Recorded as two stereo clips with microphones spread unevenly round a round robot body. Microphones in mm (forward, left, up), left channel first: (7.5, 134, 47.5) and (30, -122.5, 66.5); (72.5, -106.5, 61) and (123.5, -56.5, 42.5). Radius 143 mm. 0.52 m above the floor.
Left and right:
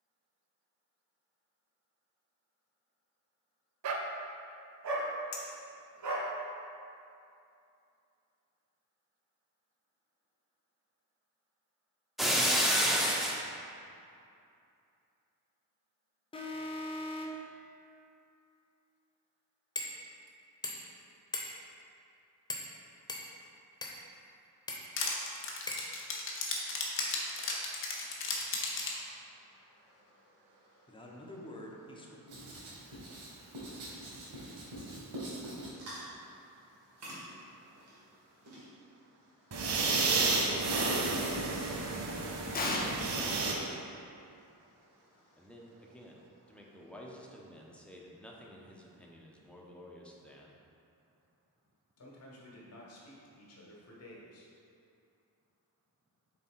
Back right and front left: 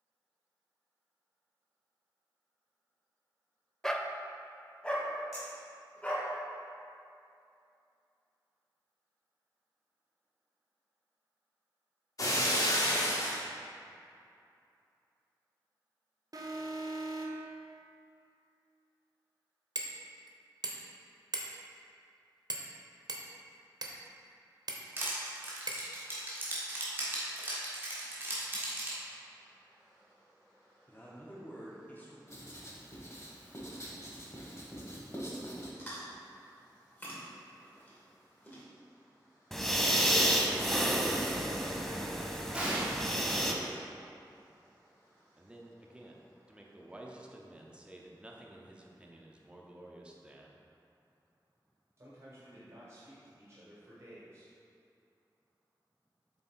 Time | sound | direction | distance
3.8 | a dog barking | 55° right | 0.5 m
5.3 | a clink | 125° left | 1.0 m
12.2 | breaking glass | straight behind | 0.6 m
16.3 | an alarm | 25° left | 0.9 m
19.8 | hammering | 20° left | 0.8 m
25.0 | crushing | 85° left | 1.0 m
30.9 | a man speaking | 150° left | 0.8 m
32.3 | writing | 85° right | 1.6 m
35.8 | chewing | 65° right | 2 m
39.5 | breathing | 55° right | 0.9 m
42.5 | an explosion | 85° left | 0.9 m
45.4 | a man speaking | 20° left | 0.8 m
52.0 | a man speaking | 90° left | 1.5 m